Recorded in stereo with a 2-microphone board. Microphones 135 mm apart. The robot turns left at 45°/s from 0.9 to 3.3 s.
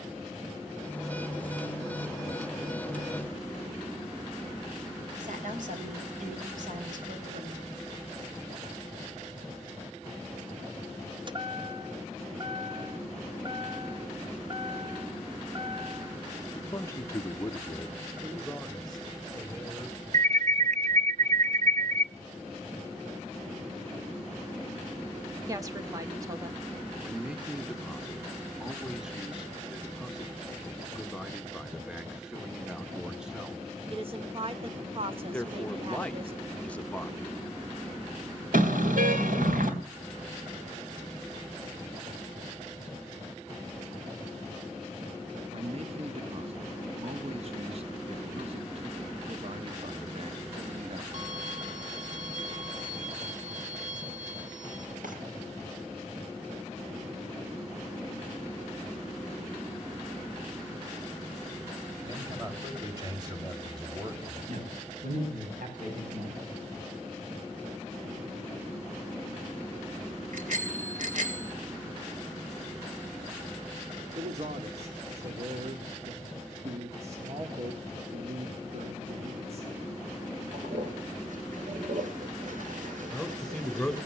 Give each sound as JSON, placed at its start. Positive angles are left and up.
{"t": 5.2, "sound": "a woman speaking", "side_deg": -70, "distance_m": 5.5}
{"t": 11.3, "sound": "a chime", "side_deg": -35, "distance_m": 0.8}
{"t": 16.6, "sound": "a man speaking", "side_deg": 20, "distance_m": 0.5}
{"t": 18.2, "sound": "a man speaking", "side_deg": 0, "distance_m": 2.0}
{"t": 20.1, "sound": "an alarm", "side_deg": -55, "distance_m": 0.5}
{"t": 25.5, "sound": "a woman speaking", "side_deg": -25, "distance_m": 1.2}
{"t": 27.0, "sound": "a man speaking", "side_deg": -5, "distance_m": 1.3}
{"t": 33.9, "sound": "a woman speaking", "side_deg": -45, "distance_m": 1.4}
{"t": 35.3, "sound": "a man speaking", "side_deg": 10, "distance_m": 0.9}
{"t": 38.5, "sound": "a car horn", "side_deg": -90, "distance_m": 3.5}
{"t": 45.5, "sound": "a man speaking", "side_deg": -50, "distance_m": 1.1}
{"t": 51.1, "sound": "a violin", "side_deg": -70, "distance_m": 2.5}
{"t": 55.0, "sound": "a drawer", "side_deg": -80, "distance_m": 5.0}
{"t": 62.0, "sound": "a man speaking", "side_deg": -30, "distance_m": 5.0}
{"t": 64.5, "sound": "a man speaking", "side_deg": -80, "distance_m": 7.0}
{"t": 70.3, "sound": "a bicycle bell", "side_deg": -70, "distance_m": 3.0}
{"t": 74.2, "sound": "a man speaking", "side_deg": -50, "distance_m": 1.6}
{"t": 80.5, "sound": "a toilet flushing", "side_deg": -80, "distance_m": 2.5}
{"t": 83.0, "sound": "a man speaking", "side_deg": 5, "distance_m": 3.5}